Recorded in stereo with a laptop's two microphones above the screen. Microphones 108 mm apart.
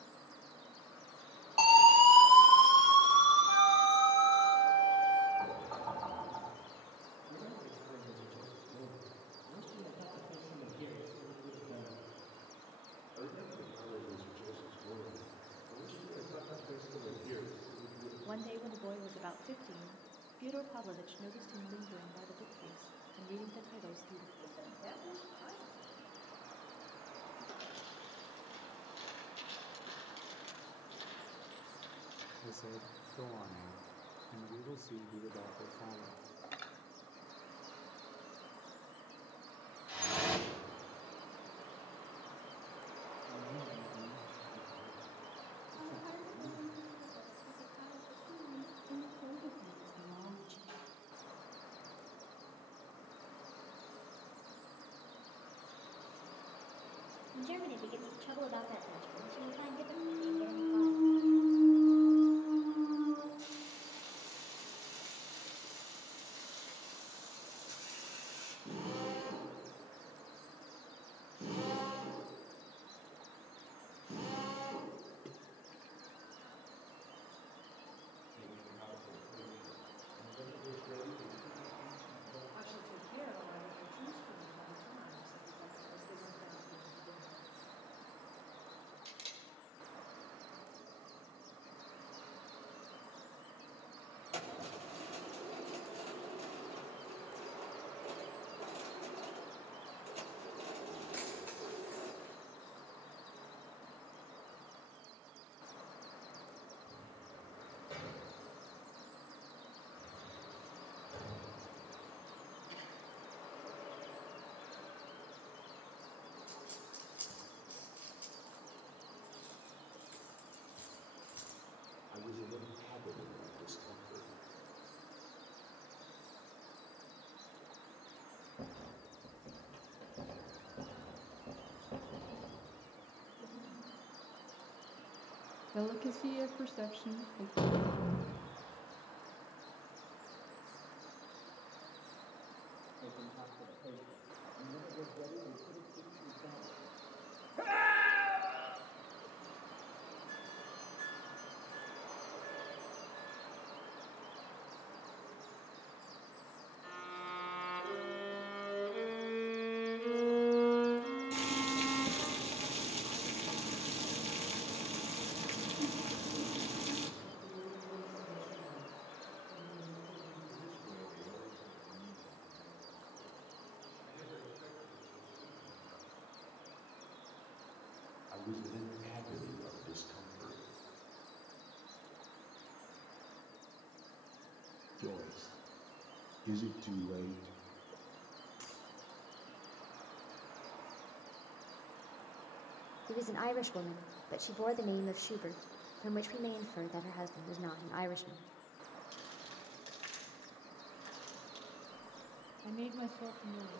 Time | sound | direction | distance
1.6 | a siren | 70° right (ahead or behind) | 4.5 m
3.5 | a flute | 80° right | 5 m
5.4 | knocking | 40° right (ahead or behind) | 6.5 m
7.3 | a man speaking | 65° right (ahead or behind) | 7 m
13.2 | a man speaking | 75° right (ahead or behind) | 8.5 m
18.2 | a woman speaking | 10° right (ahead or behind) | 0.8 m
24.4 | a woman speaking | 15° right (ahead or behind) | 3 m
27.3 | crumpling | 80° right | 5.5 m
32.4 | a man speaking | 25° left (ahead or behind) | 0.8 m
36.4 | cutlery clinking | 25° left (ahead or behind) | 1.5 m
39.9 | dripping | 20° right (ahead or behind) | 5 m
43.3 | a man speaking | 60° right (ahead or behind) | 1.3 m
45.8 | a woman speaking | 65° right (ahead or behind) | 2 m
48.9 | a woman speaking | 70° right (ahead or behind) | 2 m
50.7 | a snare drum | 80° right | 6.5 m
57.3 | a woman speaking | 75° right (ahead or behind) | 1.9 m
59.9 | a clunk | 60° right (ahead or behind) | 1.4 m
63.4 | frying | 35° right (ahead or behind) | 2.5 m
68.7 | a drill | 85° right | 7 m
75.2 | a splash | 10° right (ahead or behind) | 1.4 m
78.4 | a man speaking | 20° right (ahead or behind) | 3.5 m
82.5 | a woman speaking | 50° right (ahead or behind) | 2 m
89.0 | a camera shutter | 70° right (ahead or behind) | 2 m
94.3 | keys jangling | 85° right | 2 m
101.1 | keys jangling | 15° right (ahead or behind) | 3 m
106.9 | a cupboard door | 55° right (ahead or behind) | 5 m
112.6 | cutlery clinking | 75° right (ahead or behind) | 9 m
116.5 | a dropped coin | 15° right (ahead or behind) | 2.5 m
122.1 | a man speaking | 75° right (ahead or behind) | 3.5 m
128.6 | a rattle | 80° right | 2 m
133.3 | a giggle | 75° right (ahead or behind) | 6 m
135.7 | a woman speaking | 5° right (ahead or behind) | 0.7 m
137.6 | an explosion | 45° left (ahead or behind) | 0.7 m
143.0 | a man speaking | 55° right (ahead or behind) | 1.6 m
147.6 | a scream | 20° right (ahead or behind) | 3.5 m
150.3 | a doorbell | 60° right (ahead or behind) | 6 m
156.8 | a violin | 5° right (ahead or behind) | 2.5 m
161.3 | boiling | 75° right (ahead or behind) | 1.6 m
167.2 | a woman speaking | 35° right (ahead or behind) | 9.5 m
170.5 | a man speaking | 15° right (ahead or behind) | 6.5 m
174.0 | a man speaking | 50° right (ahead or behind) | 9.5 m
178.3 | a man speaking | 15° right (ahead or behind) | 2 m
185.0 | a man speaking | 40° right (ahead or behind) | 0.7 m
188.6 | a dropped coin | 40° right (ahead or behind) | 6 m
193.1 | a woman speaking | 30° left (ahead or behind) | 0.5 m
199.1 | crumpling | 85° right | 6.5 m
202.6 | a woman speaking | 65° right (ahead or behind) | 1.2 m